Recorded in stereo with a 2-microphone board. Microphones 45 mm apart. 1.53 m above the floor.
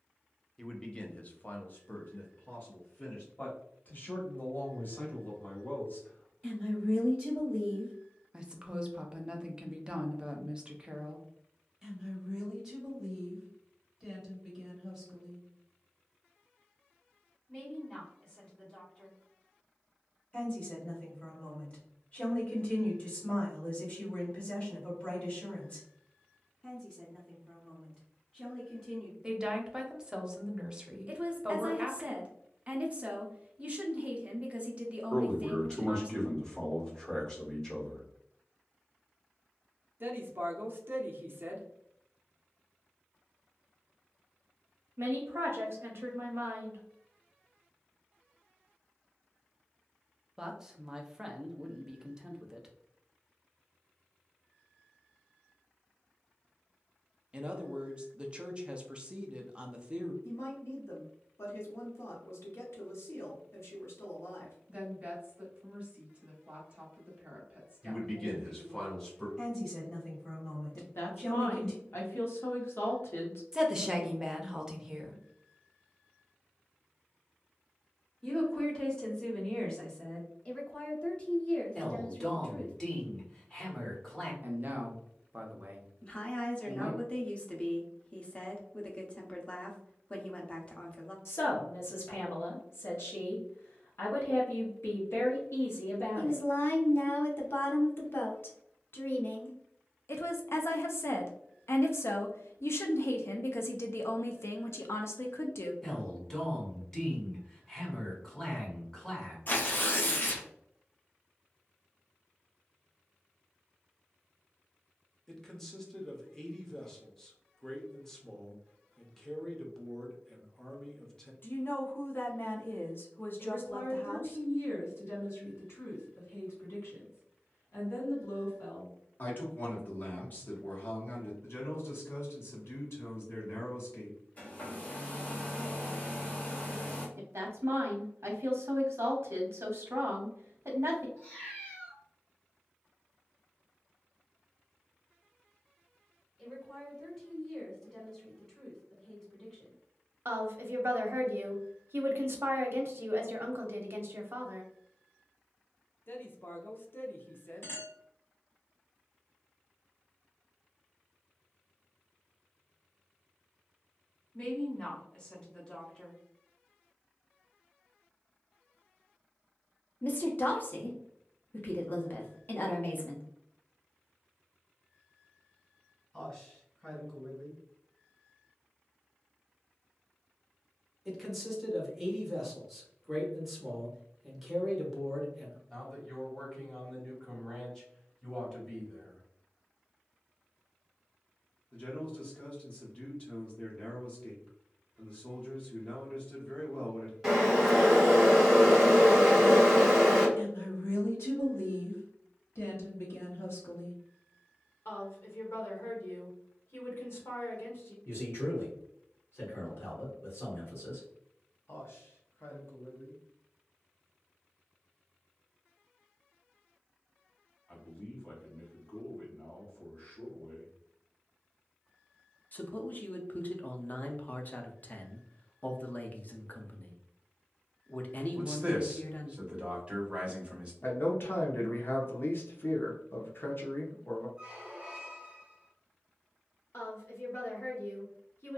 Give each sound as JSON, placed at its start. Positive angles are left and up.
{"t": 0.6, "sound": "a man speaking", "side_deg": 10, "distance_m": 0.6}
{"t": 3.4, "sound": "a man speaking", "side_deg": 45, "distance_m": 1.1}
{"t": 6.4, "sound": "a woman speaking", "side_deg": 20, "distance_m": 1.0}
{"t": 8.3, "sound": "a woman speaking", "side_deg": -20, "distance_m": 0.5}
{"t": 11.8, "sound": "a woman speaking", "side_deg": -10, "distance_m": 1.1}
{"t": 17.5, "sound": "a woman speaking", "side_deg": 25, "distance_m": 1.4}
{"t": 20.3, "sound": "a woman speaking", "side_deg": 30, "distance_m": 1.4}
{"t": 26.6, "sound": "a woman speaking", "side_deg": 10, "distance_m": 0.6}
{"t": 29.2, "sound": "a woman speaking", "side_deg": -20, "distance_m": 0.6}
{"t": 31.1, "sound": "a woman speaking", "side_deg": -30, "distance_m": 0.7}
{"t": 35.1, "sound": "a man speaking", "side_deg": 15, "distance_m": 1.3}
{"t": 40.0, "sound": "a man speaking", "side_deg": -50, "distance_m": 0.6}
{"t": 45.0, "sound": "a woman speaking", "side_deg": -70, "distance_m": 0.8}
{"t": 50.4, "sound": "a man speaking", "side_deg": -10, "distance_m": 0.5}
{"t": 57.3, "sound": "a woman speaking", "side_deg": -25, "distance_m": 0.5}
{"t": 60.2, "sound": "a woman speaking", "side_deg": 85, "distance_m": 1.0}
{"t": 64.7, "sound": "a woman speaking", "side_deg": -25, "distance_m": 1.1}
{"t": 67.8, "sound": "a man speaking", "side_deg": 10, "distance_m": 1.6}
{"t": 69.4, "sound": "a woman speaking", "side_deg": -5, "distance_m": 1.2}
{"t": 70.8, "sound": "a woman speaking", "side_deg": 65, "distance_m": 0.8}
{"t": 73.5, "sound": "a woman speaking", "side_deg": -15, "distance_m": 0.6}
{"t": 78.2, "sound": "a woman speaking", "side_deg": 15, "distance_m": 1.2}
{"t": 80.5, "sound": "a woman speaking", "side_deg": 25, "distance_m": 0.8}
{"t": 81.8, "sound": "a man speaking", "side_deg": 15, "distance_m": 1.3}
{"t": 84.4, "sound": "a man speaking", "side_deg": -45, "distance_m": 0.7}
{"t": 86.0, "sound": "a woman speaking", "side_deg": 25, "distance_m": 0.7}
{"t": 91.2, "sound": "a woman speaking", "side_deg": 75, "distance_m": 0.9}
{"t": 96.2, "sound": "a woman speaking", "side_deg": 60, "distance_m": 0.7}
{"t": 100.1, "sound": "a woman speaking", "side_deg": 75, "distance_m": 0.5}
{"t": 105.8, "sound": "a man speaking", "side_deg": 15, "distance_m": 1.6}
{"t": 109.5, "sound": "tearing paper", "side_deg": 45, "distance_m": 0.6}
{"t": 115.3, "sound": "a man speaking", "side_deg": 10, "distance_m": 0.7}
{"t": 121.4, "sound": "a woman speaking", "side_deg": 50, "distance_m": 0.7}
{"t": 123.4, "sound": "a woman speaking", "side_deg": 75, "distance_m": 1.7}
{"t": 129.2, "sound": "a man speaking", "side_deg": 45, "distance_m": 1.0}
{"t": 131.4, "sound": "a man speaking", "side_deg": 80, "distance_m": 1.7}
{"t": 134.4, "sound": "a hair dryer", "side_deg": 35, "distance_m": 0.8}
{"t": 137.2, "sound": "a woman speaking", "side_deg": -75, "distance_m": 0.8}
{"t": 141.2, "sound": "a cat meowing", "side_deg": 35, "distance_m": 1.4}
{"t": 146.4, "sound": "a woman speaking", "side_deg": 10, "distance_m": 1.6}
{"t": 150.2, "sound": "a woman speaking", "side_deg": -60, "distance_m": 0.6}
{"t": 156.1, "sound": "a man speaking", "side_deg": 55, "distance_m": 0.6}
{"t": 157.6, "sound": "a clink", "side_deg": 60, "distance_m": 1.6}
{"t": 164.3, "sound": "a woman speaking", "side_deg": 20, "distance_m": 1.4}
{"t": 170.0, "sound": "a woman speaking", "side_deg": 45, "distance_m": 0.7}
{"t": 176.1, "sound": "a man speaking", "side_deg": 15, "distance_m": 1.7}
{"t": 181.1, "sound": "a man speaking", "side_deg": -5, "distance_m": 1.0}
{"t": 185.7, "sound": "a man speaking", "side_deg": 15, "distance_m": 1.6}
{"t": 191.7, "sound": "a man speaking", "side_deg": 25, "distance_m": 0.6}
{"t": 197.2, "sound": "boiling", "side_deg": -5, "distance_m": 1.6}
{"t": 200.4, "sound": "a woman speaking", "side_deg": 75, "distance_m": 1.0}
{"t": 204.8, "sound": "a woman speaking", "side_deg": 70, "distance_m": 1.2}
{"t": 208.1, "sound": "a man speaking", "side_deg": 60, "distance_m": 1.1}
{"t": 211.7, "sound": "a man speaking", "side_deg": 65, "distance_m": 1.0}
{"t": 217.7, "sound": "a man speaking", "side_deg": 30, "distance_m": 1.4}
{"t": 222.5, "sound": "a man speaking", "side_deg": 40, "distance_m": 0.5}
{"t": 228.3, "sound": "a man speaking", "side_deg": -25, "distance_m": 1.0}
{"t": 230.8, "sound": "a man speaking", "side_deg": 55, "distance_m": 0.6}
{"t": 234.4, "sound": "a squeak", "side_deg": -25, "distance_m": 1.0}
{"t": 236.7, "sound": "a woman speaking", "side_deg": 90, "distance_m": 1.2}